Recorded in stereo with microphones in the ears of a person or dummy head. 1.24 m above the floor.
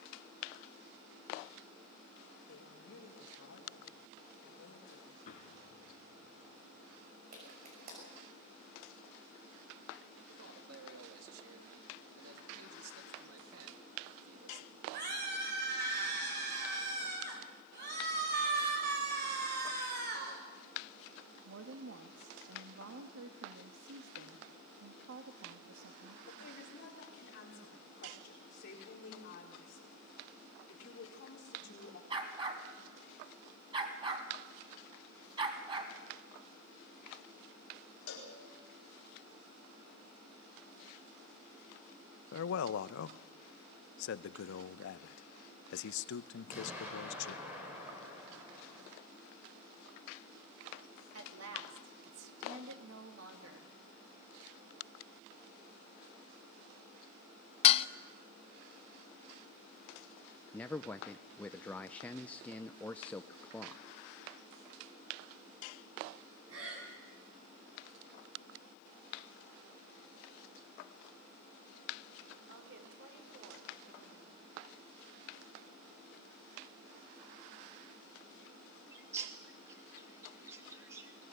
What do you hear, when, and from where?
2.5 s a woman speaking: 65° left (ahead or behind), 4.5 m
5.3 s an explosion: 45° left (ahead or behind), 2.5 m
7.3 s a clap: 50° right (ahead or behind), 6.5 m
10.3 s a man speaking: 80° right, 2.5 m
14.9 s a scream: 60° right (ahead or behind), 4.5 m
21.4 s a woman speaking: 80° right, 1.4 m
26.3 s a woman speaking: 60° left (ahead or behind), 4 m
32.1 s a dog barking: 30° right (ahead or behind), 2.5 m
38.1 s a cowbell: 80° left, 4 m
42.3 s a man speaking: 70° left (ahead or behind), 0.7 m
46.5 s an explosion: 10° right (ahead or behind), 4.5 m
51.1 s a woman speaking: 80° right, 2.5 m
57.6 s dishes clattering: 35° left (ahead or behind), 0.6 m
60.5 s a man speaking: 5° left (ahead or behind), 0.5 m
66.5 s breathing: 85° right, 8.5 m
72.5 s a woman speaking: 75° right (ahead or behind), 5 m
78.9 s a bird: 15° right (ahead or behind), 2 m